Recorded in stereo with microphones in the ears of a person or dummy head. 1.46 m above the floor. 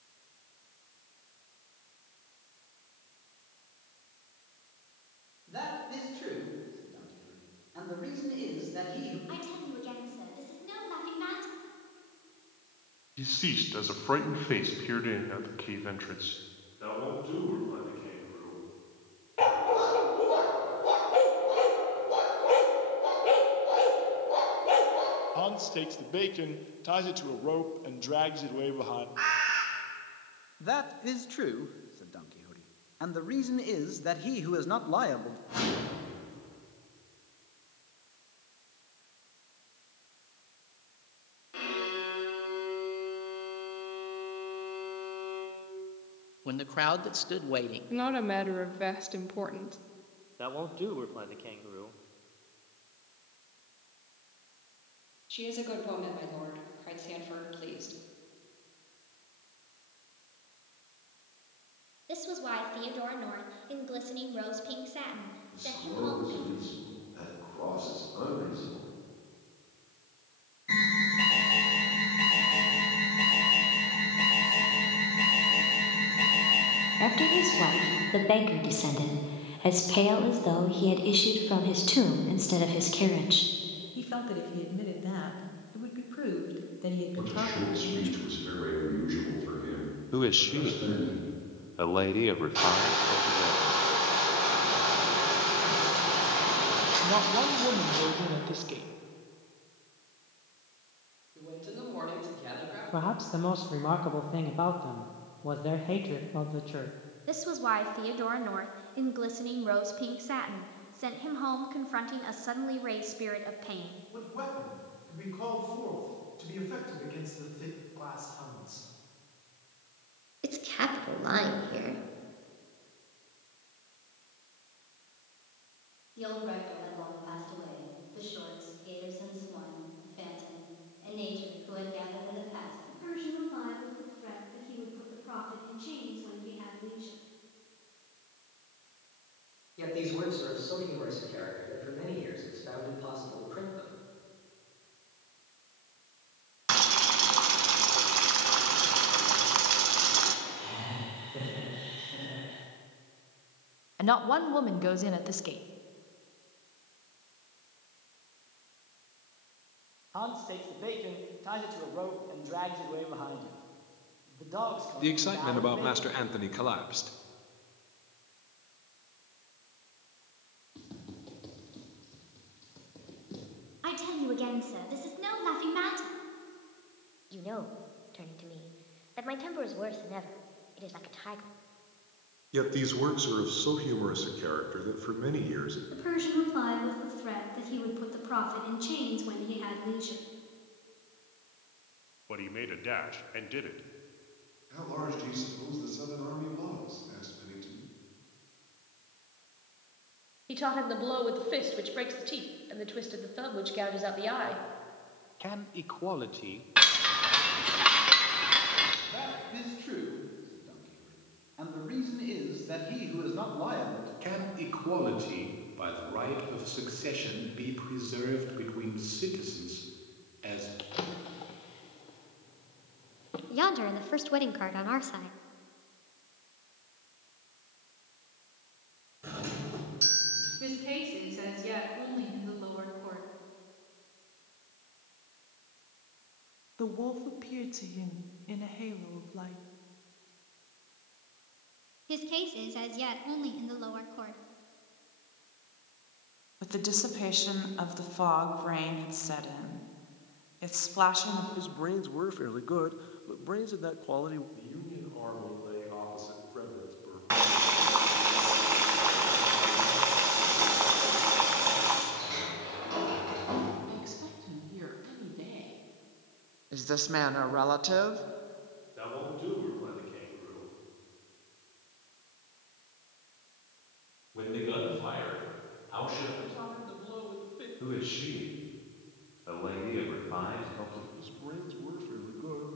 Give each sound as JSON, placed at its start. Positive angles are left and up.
{"t": 5.5, "sound": "a man speaking", "side_deg": -15, "distance_m": 5.0}
{"t": 9.3, "sound": "a woman speaking", "side_deg": 75, "distance_m": 3.0}
{"t": 13.2, "sound": "a man speaking", "side_deg": 10, "distance_m": 0.9}
{"t": 16.8, "sound": "a man speaking", "side_deg": 55, "distance_m": 5.5}
{"t": 19.4, "sound": "a dog barking", "side_deg": 35, "distance_m": 1.9}
{"t": 25.4, "sound": "a man speaking", "side_deg": 50, "distance_m": 0.7}
{"t": 29.2, "sound": "a bird", "side_deg": -55, "distance_m": 1.0}
{"t": 30.6, "sound": "a man speaking", "side_deg": 55, "distance_m": 0.5}
{"t": 35.5, "sound": "a whoosh", "side_deg": 80, "distance_m": 5.0}
{"t": 41.5, "sound": "a violin", "side_deg": 80, "distance_m": 2.5}
{"t": 46.5, "sound": "a man speaking", "side_deg": 55, "distance_m": 0.5}
{"t": 47.9, "sound": "a woman speaking", "side_deg": 0, "distance_m": 0.6}
{"t": 50.4, "sound": "a man speaking", "side_deg": -10, "distance_m": 0.7}
{"t": 55.3, "sound": "a woman speaking", "side_deg": 35, "distance_m": 2.5}
{"t": 62.1, "sound": "a woman speaking", "side_deg": -30, "distance_m": 1.4}
{"t": 65.5, "sound": "a man speaking", "side_deg": 65, "distance_m": 3.0}
{"t": 70.7, "sound": "an alarm", "side_deg": 40, "distance_m": 4.5}
{"t": 77.0, "sound": "a woman speaking", "side_deg": 30, "distance_m": 1.1}
{"t": 84.0, "sound": "a woman speaking", "side_deg": 75, "distance_m": 1.8}
{"t": 87.2, "sound": "a man speaking", "side_deg": -20, "distance_m": 5.5}
{"t": 90.1, "sound": "a man speaking", "side_deg": 20, "distance_m": 0.6}
{"t": 92.5, "sound": "crushing", "side_deg": -35, "distance_m": 5.0}
{"t": 97.0, "sound": "a woman speaking", "side_deg": -30, "distance_m": 0.7}
{"t": 101.3, "sound": "a man speaking", "side_deg": -15, "distance_m": 4.5}
{"t": 102.9, "sound": "a man speaking", "side_deg": 35, "distance_m": 0.7}
{"t": 107.3, "sound": "a woman speaking", "side_deg": -65, "distance_m": 0.6}
{"t": 114.1, "sound": "a man speaking", "side_deg": 50, "distance_m": 4.5}
{"t": 120.4, "sound": "a woman speaking", "side_deg": -60, "distance_m": 1.1}
{"t": 126.2, "sound": "a woman speaking", "side_deg": 85, "distance_m": 4.5}
{"t": 132.9, "sound": "a woman speaking", "side_deg": 40, "distance_m": 1.9}
{"t": 139.8, "sound": "a man speaking", "side_deg": 55, "distance_m": 5.0}
{"t": 146.7, "sound": "boiling", "side_deg": -75, "distance_m": 0.8}
{"t": 150.4, "sound": "laughter", "side_deg": -15, "distance_m": 4.5}
{"t": 154.0, "sound": "a woman speaking", "side_deg": 70, "distance_m": 0.7}
{"t": 160.1, "sound": "a man speaking", "side_deg": -20, "distance_m": 1.3}
{"t": 165.0, "sound": "a man speaking", "side_deg": 60, "distance_m": 0.7}
{"t": 170.8, "sound": "footsteps", "side_deg": -5, "distance_m": 3.0}
{"t": 173.8, "sound": "a woman speaking", "side_deg": -60, "distance_m": 1.4}
{"t": 177.3, "sound": "a woman speaking", "side_deg": 0, "distance_m": 0.9}
{"t": 182.5, "sound": "a man speaking", "side_deg": -65, "distance_m": 1.0}
{"t": 185.9, "sound": "a woman speaking", "side_deg": 65, "distance_m": 1.8}
{"t": 192.3, "sound": "a man speaking", "side_deg": 55, "distance_m": 0.8}
{"t": 194.7, "sound": "a man speaking", "side_deg": -40, "distance_m": 3.5}
{"t": 200.5, "sound": "a woman speaking", "side_deg": 0, "distance_m": 1.6}
{"t": 205.4, "sound": "a man speaking", "side_deg": 15, "distance_m": 0.6}
{"t": 206.8, "sound": "a chime", "side_deg": -10, "distance_m": 0.6}
{"t": 209.1, "sound": "a man speaking", "side_deg": -5, "distance_m": 2.5}
{"t": 214.2, "sound": "a man speaking", "side_deg": -45, "distance_m": 1.4}
{"t": 220.8, "sound": "a drawer", "side_deg": 30, "distance_m": 0.7}
{"t": 223.5, "sound": "a woman speaking", "side_deg": 70, "distance_m": 0.6}
{"t": 229.2, "sound": "a doorbell", "side_deg": -10, "distance_m": 1.4}
{"t": 230.6, "sound": "a woman speaking", "side_deg": -60, "distance_m": 1.6}
{"t": 236.8, "sound": "a woman speaking", "side_deg": 55, "distance_m": 0.7}
{"t": 242.1, "sound": "a woman speaking", "side_deg": -70, "distance_m": 0.8}
{"t": 246.6, "sound": "a woman speaking", "side_deg": 80, "distance_m": 1.2}
{"t": 251.6, "sound": "a man speaking", "side_deg": 65, "distance_m": 0.5}
{"t": 254.6, "sound": "a man speaking", "side_deg": 80, "distance_m": 2.5}
{"t": 257.3, "sound": "boiling", "side_deg": -15, "distance_m": 0.5}
{"t": 262.1, "sound": "a sliding door", "side_deg": -20, "distance_m": 2.5}
{"t": 263.9, "sound": "a woman speaking", "side_deg": -70, "distance_m": 1.2}
{"t": 266.7, "sound": "a woman speaking", "side_deg": -65, "distance_m": 0.5}
{"t": 269.0, "sound": "a man speaking", "side_deg": -10, "distance_m": 4.0}
{"t": 274.3, "sound": "a man speaking", "side_deg": 80, "distance_m": 4.0}
{"t": 276.4, "sound": "a woman speaking", "side_deg": 30, "distance_m": 3.0}
{"t": 277.8, "sound": "a man speaking", "side_deg": 30, "distance_m": 1.7}
{"t": 281.2, "sound": "a man speaking", "side_deg": -35, "distance_m": 1.4}